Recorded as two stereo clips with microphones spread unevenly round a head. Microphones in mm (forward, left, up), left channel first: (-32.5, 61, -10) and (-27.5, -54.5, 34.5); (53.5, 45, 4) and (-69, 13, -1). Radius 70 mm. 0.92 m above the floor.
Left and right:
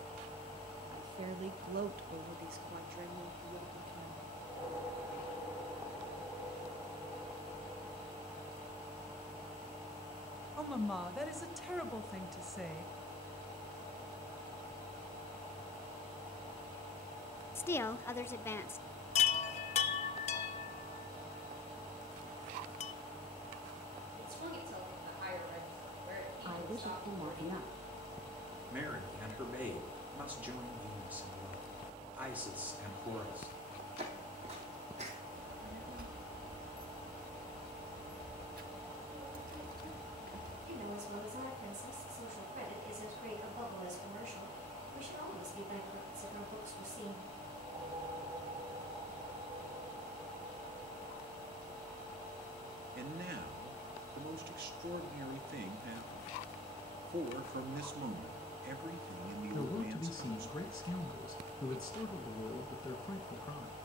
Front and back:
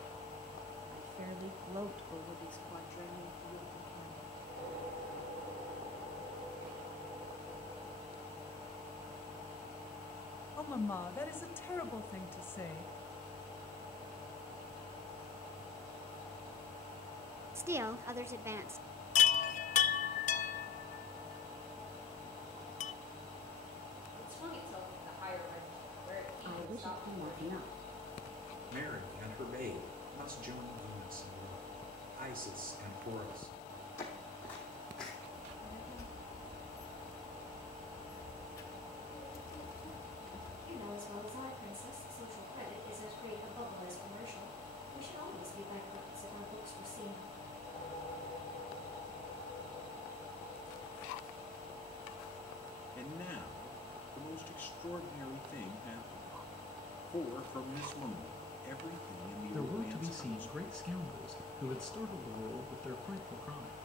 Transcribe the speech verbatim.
I fairly gloat over this quadrennial beautiful planet. Oh, Mama, that is a terrible thing to say. Still, others advanced. It's funny to tell the higher where it came I wish it came walking up. Mary and her maid must join units in love. Isis and Horus. You know as well as I, Princess, social credit is as great a bubble as commercial. We should always be bankrupts if our books were seen. And now, the most extraordinary thing happened. For from this moment, everything in the There were to be seen great scoundrels who had startled the world with their frightful crime.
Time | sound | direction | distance
0.9 | a woman speaking | 160° right | 0.7 m
4.3 | a whoosh | 160° right | 1.8 m
10.6 | a woman speaking | 65° left | 0.8 m
17.6 | a woman speaking | 130° left | 0.6 m
19.1 | a chime | 45° left | 0.5 m
24.2 | a woman speaking | 90° right | 3.5 m
26.4 | a woman speaking | 145° right | 1.1 m
28.7 | a man speaking | 170° right | 2.5 m
34.0 | footsteps | 60° right | 2.5 m
35.3 | a child speaking | 55° right | 1.2 m
40.6 | a woman speaking | 105° right | 7 m
47.5 | a whoosh | 35° right | 1.6 m
53.0 | a man speaking | 65° right | 1.3 m
59.5 | a man speaking | 115° left | 1.2 m